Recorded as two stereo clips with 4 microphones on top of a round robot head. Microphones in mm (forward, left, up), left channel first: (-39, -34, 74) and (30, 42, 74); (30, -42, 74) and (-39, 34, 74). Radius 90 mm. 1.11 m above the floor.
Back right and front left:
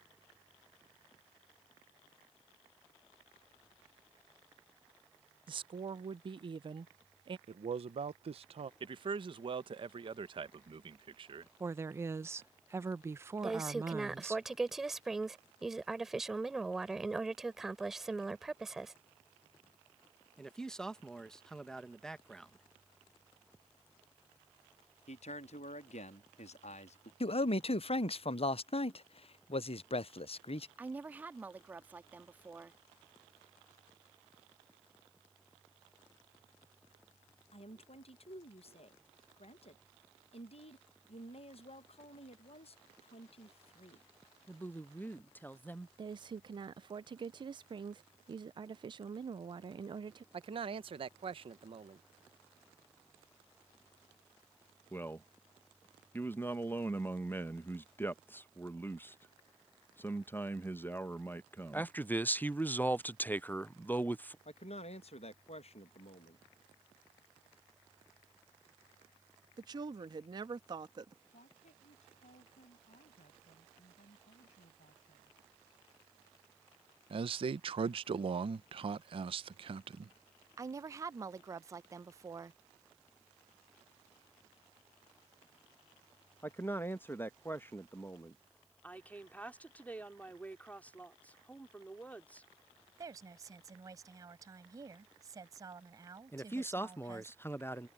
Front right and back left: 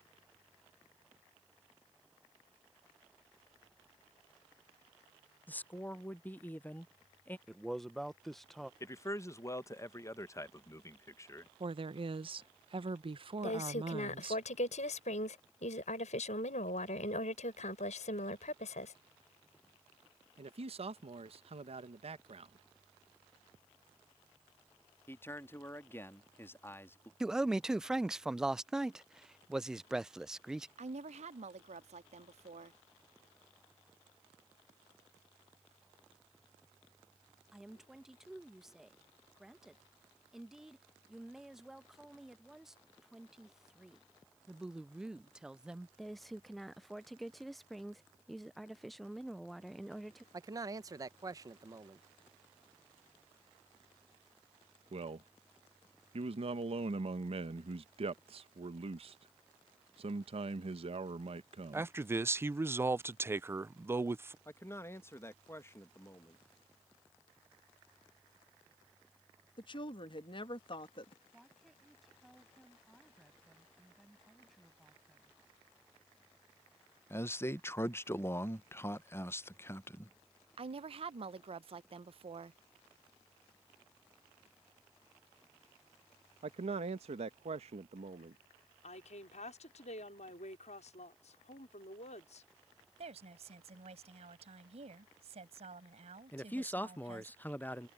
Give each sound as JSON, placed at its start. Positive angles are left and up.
{"t": 5.5, "sound": "a woman speaking", "azimuth_deg": 25}
{"t": 7.5, "sound": "a man speaking", "azimuth_deg": 40}
{"t": 8.8, "sound": "a man speaking", "azimuth_deg": 15}
{"t": 11.6, "sound": "a woman speaking", "azimuth_deg": 110}
{"t": 13.4, "sound": "a woman speaking", "azimuth_deg": -40}
{"t": 20.4, "sound": "a man speaking", "azimuth_deg": 145}
{"t": 25.1, "sound": "a man speaking", "azimuth_deg": -115}
{"t": 27.2, "sound": "a man speaking", "azimuth_deg": -145}
{"t": 30.8, "sound": "a woman speaking", "azimuth_deg": 125}
{"t": 37.5, "sound": "a woman speaking", "azimuth_deg": -140}
{"t": 44.5, "sound": "a woman speaking", "azimuth_deg": -160}
{"t": 46.0, "sound": "a woman speaking", "azimuth_deg": 40}
{"t": 50.3, "sound": "a man speaking", "azimuth_deg": 80}
{"t": 54.9, "sound": "a man speaking", "azimuth_deg": 160}
{"t": 61.7, "sound": "a man speaking", "azimuth_deg": 175}
{"t": 64.5, "sound": "a man speaking", "azimuth_deg": -115}
{"t": 69.6, "sound": "a woman speaking", "azimuth_deg": -5}
{"t": 71.3, "sound": "a woman speaking", "azimuth_deg": -135}
{"t": 77.1, "sound": "a man speaking", "azimuth_deg": 20}
{"t": 80.6, "sound": "a woman speaking", "azimuth_deg": 105}
{"t": 86.4, "sound": "a man speaking", "azimuth_deg": 155}
{"t": 88.8, "sound": "a woman speaking", "azimuth_deg": -55}
{"t": 93.0, "sound": "a woman speaking", "azimuth_deg": 105}
{"t": 96.3, "sound": "a man speaking", "azimuth_deg": -100}